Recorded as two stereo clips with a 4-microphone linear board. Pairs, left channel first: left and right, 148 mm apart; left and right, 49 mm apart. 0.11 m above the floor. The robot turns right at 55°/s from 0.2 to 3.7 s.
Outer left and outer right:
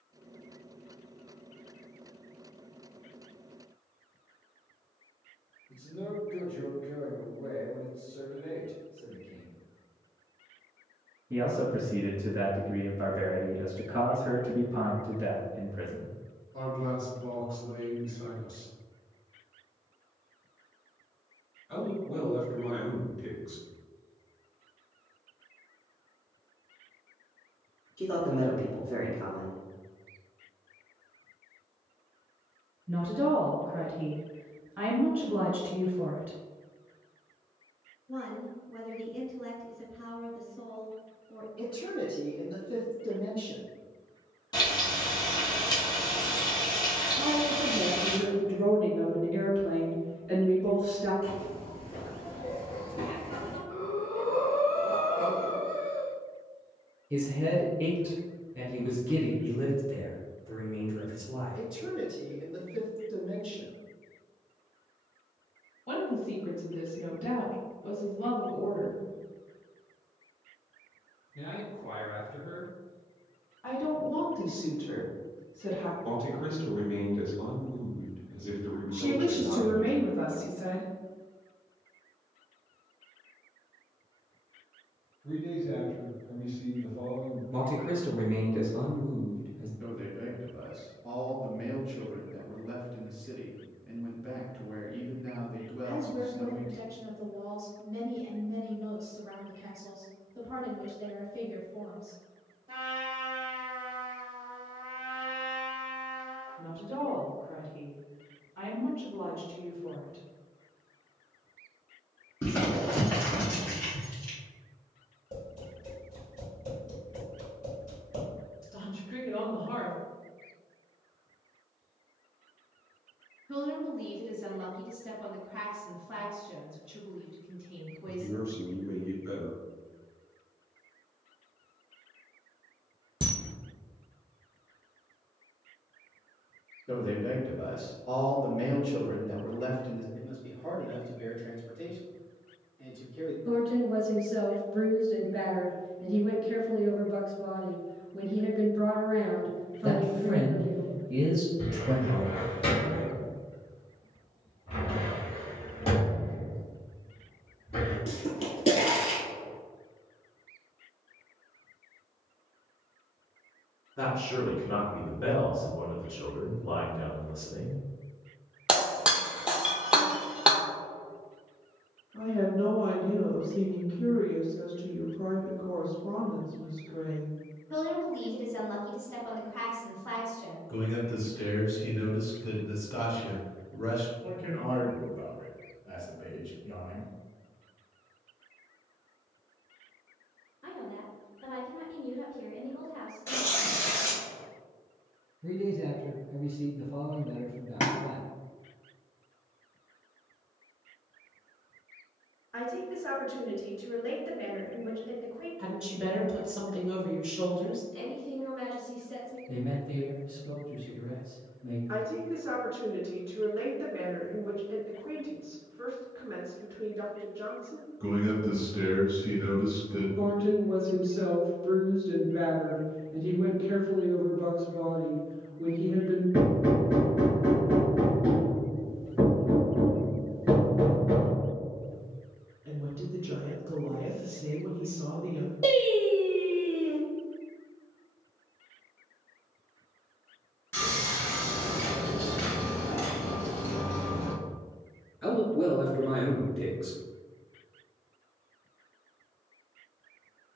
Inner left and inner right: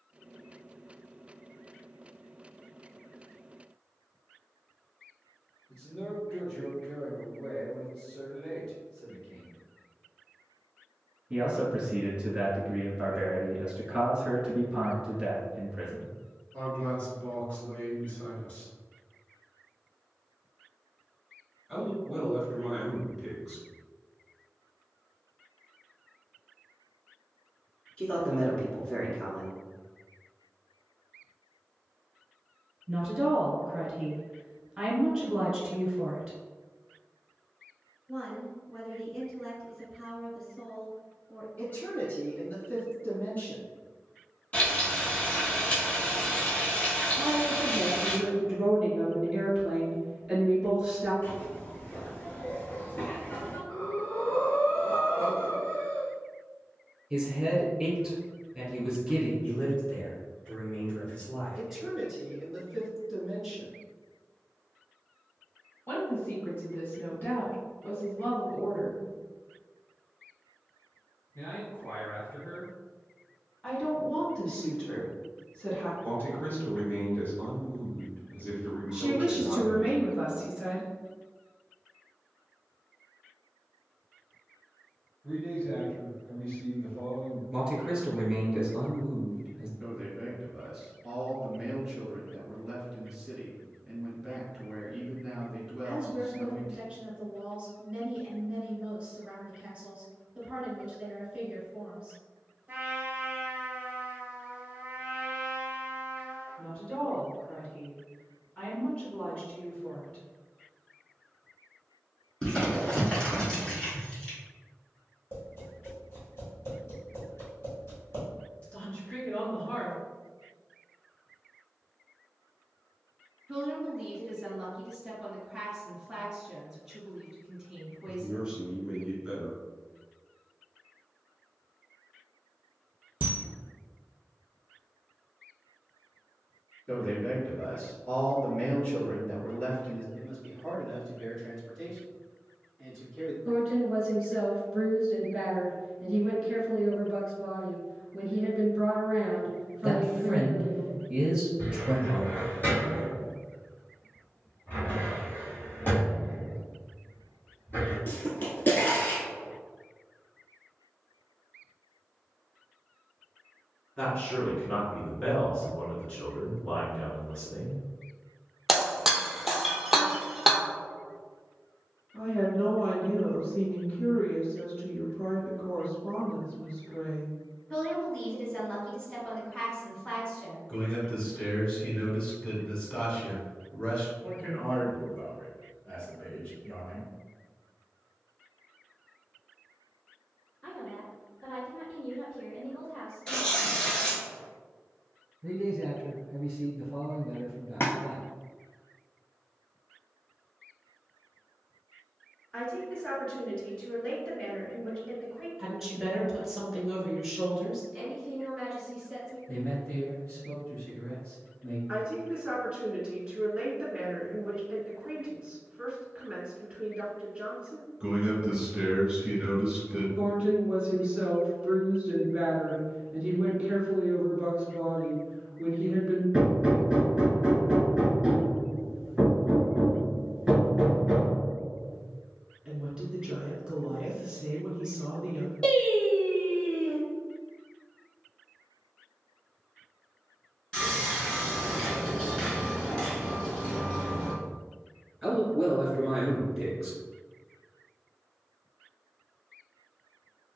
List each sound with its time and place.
5.7 s a man speaking: 15° left (ahead or behind), 1.7 m
11.3 s a man speaking: 20° right (ahead or behind), 1.4 m
16.5 s a man speaking: 30° left (ahead or behind), 1.2 m
21.7 s a man speaking: centre (ahead or behind), 2.0 m
28.0 s a man speaking: 25° left (ahead or behind), 1.1 m
32.9 s a woman speaking: 10° right (ahead or behind), 1.1 m
38.1 s a woman speaking: centre (ahead or behind), 1.1 m
41.6 s a woman speaking: 40° left (ahead or behind), 1.7 m
44.5 s frying: 30° left (ahead or behind), 1.0 m
47.2 s a woman speaking: 10° right (ahead or behind), 1.4 m
51.2 s a zipper: 40° left (ahead or behind), 0.9 m
53.7 s breathing: 85° left, 1.4 m
57.1 s a man speaking: 15° right (ahead or behind), 1.6 m
59.4 s a man speaking: 25° left (ahead or behind), 1.4 m
61.5 s a woman speaking: 5° right (ahead or behind), 1.2 m
65.9 s a woman speaking: 55° left (ahead or behind), 1.9 m
71.3 s a man speaking: 50° left (ahead or behind), 1.9 m
73.6 s a woman speaking: 20° left (ahead or behind), 1.2 m
76.0 s a man speaking: 40° left (ahead or behind), 2.0 m
78.9 s a woman speaking: 15° right (ahead or behind), 1.6 m
85.2 s a man speaking: 15° left (ahead or behind), 1.8 m
87.5 s a man speaking: 10° right (ahead or behind), 1.6 m
89.8 s a man speaking: 5° right (ahead or behind), 1.5 m
95.8 s a woman speaking: 25° right (ahead or behind), 1.1 m
102.7 s a trumpet: 35° right (ahead or behind), 0.7 m
106.6 s a woman speaking: 25° left (ahead or behind), 1.5 m
112.4 s crumpling: 15° left (ahead or behind), 1.3 m
115.3 s tapping: 60° left (ahead or behind), 1.7 m
118.6 s a woman speaking: 25° left (ahead or behind), 1.2 m
123.5 s a woman speaking: 5° right (ahead or behind), 1.5 m
128.1 s a man speaking: 20° right (ahead or behind), 1.1 m
133.2 s a camera shutter: 35° right (ahead or behind), 0.5 m
136.9 s a man speaking: 35° left (ahead or behind), 1.7 m
140.1 s a man speaking: 10° left (ahead or behind), 1.5 m
143.4 s a woman speaking: 5° right (ahead or behind), 1.7 m
149.8 s a man speaking: 10° right (ahead or behind), 2.0 m
151.6 s a cupboard door: 40° left (ahead or behind), 1.5 m
158.1 s a pop: 50° left (ahead or behind), 1.5 m
164.0 s a man speaking: 25° left (ahead or behind), 1.2 m
168.7 s breaking glass: 5° right (ahead or behind), 0.6 m
172.1 s a woman speaking: 25° left (ahead or behind), 1.6 m
177.7 s a woman speaking: 20° left (ahead or behind), 1.2 m
180.7 s a man speaking: 20° left (ahead or behind), 1.2 m
184.2 s a man speaking: 30° left (ahead or behind), 1.6 m
190.6 s a woman speaking: 20° left (ahead or behind), 1.4 m
193.3 s tearing paper: 15° left (ahead or behind), 0.9 m
195.4 s a man speaking: 15° right (ahead or behind), 1.2 m
197.8 s a splash: 55° left (ahead or behind), 0.6 m
202.5 s a woman speaking: 20° left (ahead or behind), 1.2 m
205.6 s a woman speaking: 5° right (ahead or behind), 1.1 m
207.9 s a woman speaking: 5° left (ahead or behind), 1.7 m
209.5 s a man speaking: 30° left (ahead or behind), 1.5 m
211.9 s a woman speaking: 20° right (ahead or behind), 1.4 m
218.0 s a man speaking: 20° right (ahead or behind), 1.6 m
220.2 s a woman speaking: 20° right (ahead or behind), 1.3 m
226.3 s hammering: 10° right (ahead or behind), 1.4 m
232.7 s a woman speaking: 15° right (ahead or behind), 1.3 m
235.6 s singing: 20° left (ahead or behind), 1.5 m
240.7 s sawing: 20° left (ahead or behind), 1.8 m
245.2 s a man speaking: centre (ahead or behind), 1.4 m